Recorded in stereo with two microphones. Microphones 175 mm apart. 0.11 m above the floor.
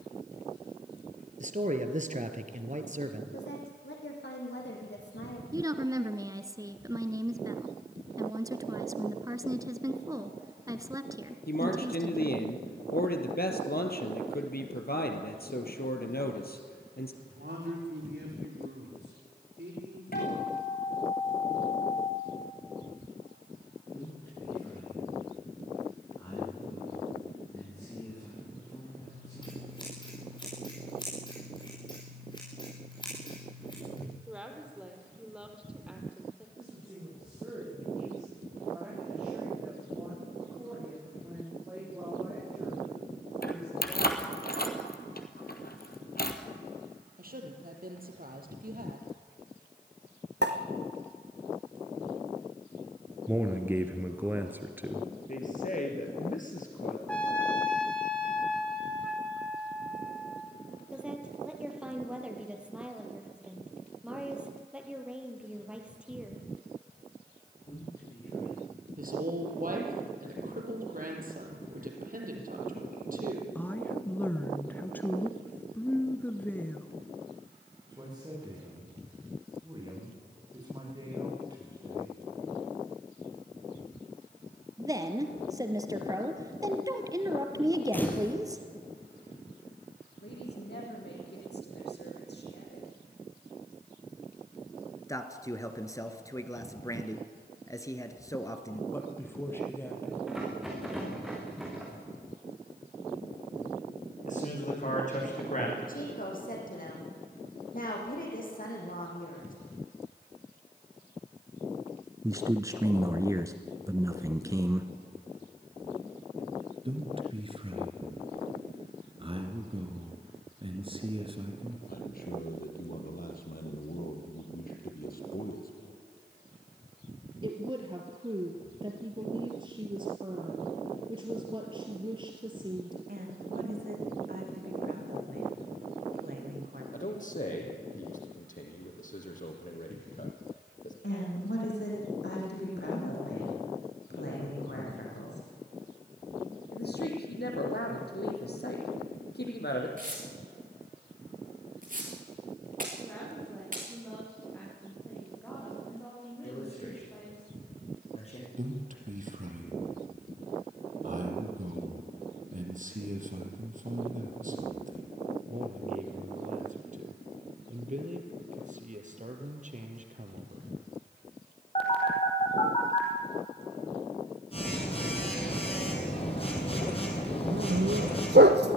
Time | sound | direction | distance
1.4 | a man speaking | 45° right (ahead or behind) | 2 m
3.3 | a woman speaking | 75° left (ahead or behind) | 4.5 m
5.5 | a woman speaking | 20° right (ahead or behind) | 1.2 m
11.5 | a man speaking | 60° left (ahead or behind) | 2.5 m
17.2 | a man speaking | 75° right (ahead or behind) | 8 m
20.1 | a guitar | 60° left (ahead or behind) | 8.5 m
23.9 | a man speaking | 25° left (ahead or behind) | 9.5 m
29.0 | scissors | 25° left (ahead or behind) | 7.5 m
34.3 | a woman speaking | 5° right (ahead or behind) | 3.5 m
36.6 | a woman speaking | 15° right (ahead or behind) | 9.5 m
43.4 | keys jangling | 60° left (ahead or behind) | 1.8 m
47.2 | a woman speaking | 55° right (ahead or behind) | 3.5 m
50.4 | a pop | 80° right | 2 m
53.3 | a man speaking | 10° right (ahead or behind) | 1.7 m
55.3 | a woman speaking | 50° left (ahead or behind) | 2 m
57.1 | a trumpet | 5° left (ahead or behind) | 3 m
60.9 | a woman speaking | 5° right (ahead or behind) | 3.5 m
67.7 | a man speaking | 30° left (ahead or behind) | 10 m
69.0 | a woman speaking | 50° right (ahead or behind) | 4.5 m
73.5 | a woman speaking | 10° left (ahead or behind) | 1.4 m
77.9 | a man speaking | 20° right (ahead or behind) | 9.5 m
84.8 | a woman speaking | 20° right (ahead or behind) | 2 m
87.9 | a camera shutter | 10° left (ahead or behind) | 3 m
90.2 | a woman speaking | 75° left (ahead or behind) | 6 m
95.1 | a man speaking | 20° left (ahead or behind) | 1.8 m
98.9 | a man speaking | 15° left (ahead or behind) | 3.5 m
100.3 | a rattle | centre (ahead or behind) | 6.5 m
104.2 | a man speaking | 45° left (ahead or behind) | 7 m
105.8 | a woman speaking | 50° left (ahead or behind) | 7 m
112.2 | a man speaking | 20° right (ahead or behind) | 1.2 m
116.8 | a man speaking | 30° right (ahead or behind) | 1.9 m
121.9 | a man speaking | 55° left (ahead or behind) | 3.5 m
127.4 | a woman speaking | 25° right (ahead or behind) | 1.9 m
133.1 | a woman speaking | 60° right (ahead or behind) | 6.5 m
136.9 | a man speaking | 50° left (ahead or behind) | 4 m
141.0 | a woman speaking | 75° left (ahead or behind) | 6.5 m
146.7 | a woman speaking | 70° left (ahead or behind) | 4 m
150.0 | tearing paper | 50° right (ahead or behind) | 4.5 m
153.0 | a woman speaking | 10° left (ahead or behind) | 7.5 m
156.4 | a man speaking | 35° left (ahead or behind) | 6 m
158.6 | a man speaking | 45° right (ahead or behind) | 3.5 m
165.5 | a man speaking | 45° right (ahead or behind) | 3 m
171.8 | a phone buzzing | 35° left (ahead or behind) | 4 m
177.5 | a dog barking | 75° right (ahead or behind) | 1.7 m